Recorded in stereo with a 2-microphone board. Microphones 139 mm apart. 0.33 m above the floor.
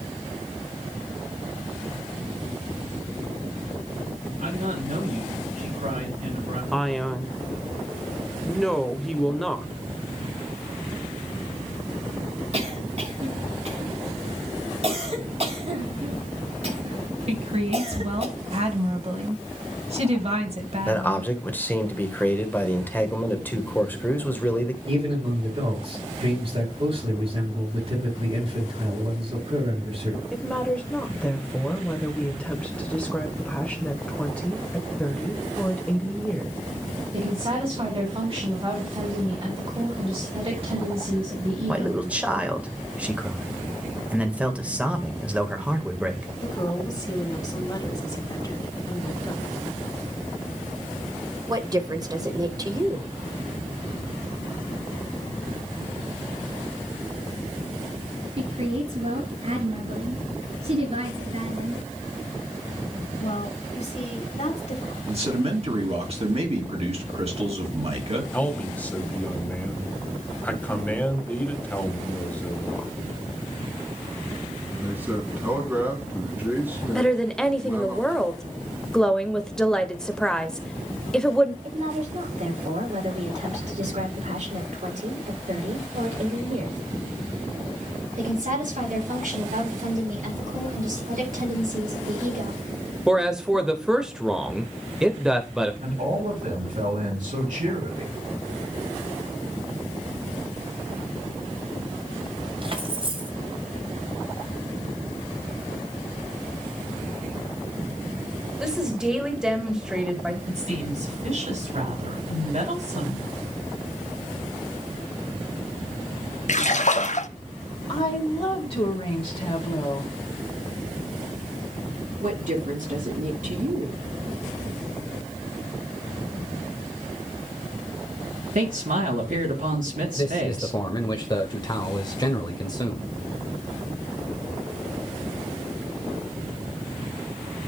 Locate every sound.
4.4 s a man speaking: 70° right (ahead or behind), 6 m
6.7 s a man speaking: centre (ahead or behind), 0.9 m
12.5 s a cough: 50° right (ahead or behind), 3 m
17.3 s a woman speaking: 50° right (ahead or behind), 1.9 m
20.9 s a man speaking: 15° left (ahead or behind), 1.2 m
24.9 s a man speaking: 45° right (ahead or behind), 3.5 m
30.3 s a woman speaking: 10° left (ahead or behind), 1.1 m
37.1 s a woman speaking: 45° right (ahead or behind), 3 m
41.7 s a man speaking: 10° right (ahead or behind), 1.4 m
46.4 s a woman speaking: 25° left (ahead or behind), 3.5 m
51.5 s a woman speaking: 30° right (ahead or behind), 1.4 m
58.4 s a woman speaking: 50° right (ahead or behind), 5 m
63.2 s a woman speaking: 55° left (ahead or behind), 3 m
65.1 s a man speaking: 50° right (ahead or behind), 3 m
68.3 s a man speaking: 10° left (ahead or behind), 1.7 m
74.8 s a man speaking: 15° right (ahead or behind), 2.5 m
77.0 s a woman speaking: 5° left (ahead or behind), 1.0 m
81.6 s a woman speaking: 65° right (ahead or behind), 5.5 m
88.2 s a woman speaking: 80° right, 6 m
93.1 s a man speaking: 5° right (ahead or behind), 0.9 m
95.8 s a man speaking: 70° right (ahead or behind), 6.5 m
102.6 s keys jangling: 40° right (ahead or behind), 1.3 m
108.6 s a woman speaking: 5° right (ahead or behind), 2 m
110.5 s a woman speaking: 60° right (ahead or behind), 5.5 m
116.5 s a splash: 60° left (ahead or behind), 0.6 m
117.9 s a woman speaking: 40° left (ahead or behind), 1.7 m
122.2 s a woman speaking: 70° right (ahead or behind), 4 m
128.6 s a man speaking: 75° right (ahead or behind), 4 m
130.2 s a man speaking: 30° left (ahead or behind), 1.0 m